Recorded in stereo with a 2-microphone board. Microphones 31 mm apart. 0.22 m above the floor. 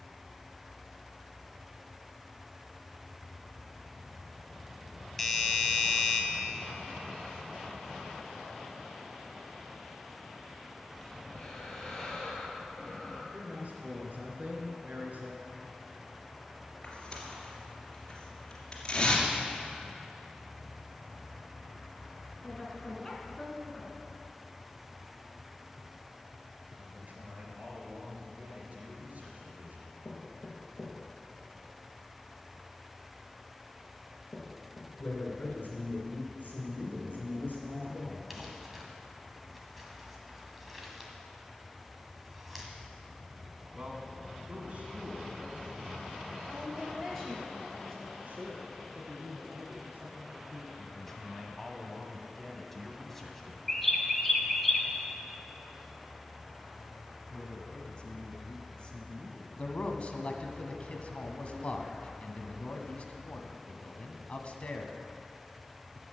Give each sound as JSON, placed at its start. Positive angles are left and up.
{"t": 5.2, "sound": "a doorbell", "side_deg": 5, "distance_m": 1.7}
{"t": 10.9, "sound": "breathing", "side_deg": 15, "distance_m": 2.5}
{"t": 13.3, "sound": "a man speaking", "side_deg": -55, "distance_m": 3.0}
{"t": 16.8, "sound": "tearing paper", "side_deg": 25, "distance_m": 2.5}
{"t": 22.4, "sound": "a woman speaking", "side_deg": 15, "distance_m": 2.5}
{"t": 26.8, "sound": "a man speaking", "side_deg": -50, "distance_m": 3.5}
{"t": 30.1, "sound": "knocking", "side_deg": 55, "distance_m": 2.5}
{"t": 35.0, "sound": "a man speaking", "side_deg": 55, "distance_m": 3.0}
{"t": 38.3, "sound": "crumpling", "side_deg": -5, "distance_m": 1.7}
{"t": 43.7, "sound": "a man speaking", "side_deg": -45, "distance_m": 2.0}
{"t": 46.5, "sound": "a woman speaking", "side_deg": -10, "distance_m": 4.5}
{"t": 48.2, "sound": "a man speaking", "side_deg": -45, "distance_m": 2.5}
{"t": 50.8, "sound": "a man speaking", "side_deg": 5, "distance_m": 1.4}
{"t": 53.7, "sound": "a bird", "side_deg": 5, "distance_m": 1.1}
{"t": 57.3, "sound": "a man speaking", "side_deg": 35, "distance_m": 1.4}
{"t": 59.6, "sound": "a man speaking", "side_deg": 40, "distance_m": 1.2}